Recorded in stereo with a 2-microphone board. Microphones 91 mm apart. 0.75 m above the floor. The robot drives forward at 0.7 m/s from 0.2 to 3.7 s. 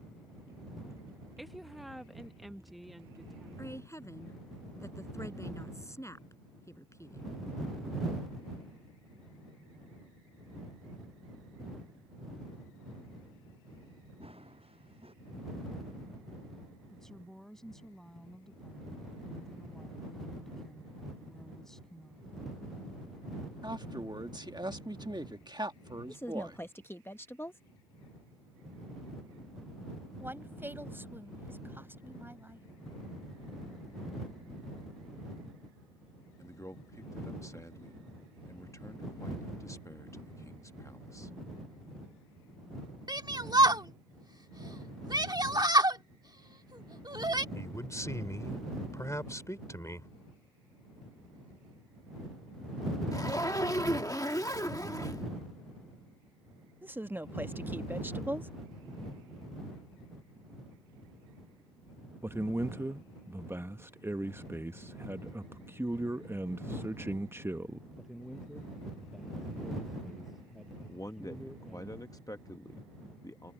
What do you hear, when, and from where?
1.4 s a woman speaking: centre (ahead or behind)
3.6 s a woman speaking: 30° left (ahead or behind)
14.2 s running footsteps: 85° right
16.9 s a woman speaking: 5° left (ahead or behind)
23.6 s a man speaking: 50° right (ahead or behind)
26.1 s a woman speaking: 25° left (ahead or behind)
30.2 s a woman speaking: 25° right (ahead or behind)
36.4 s a man speaking: 30° left (ahead or behind)
43.1 s a shout: 45° right (ahead or behind)
47.5 s a man speaking: 30° left (ahead or behind)
53.1 s a zipper: 35° left (ahead or behind)
56.8 s a woman speaking: 20° right (ahead or behind)
62.2 s a man speaking: 25° right (ahead or behind)
68.0 s a man speaking: 5° right (ahead or behind)
70.9 s a man speaking: 35° left (ahead or behind)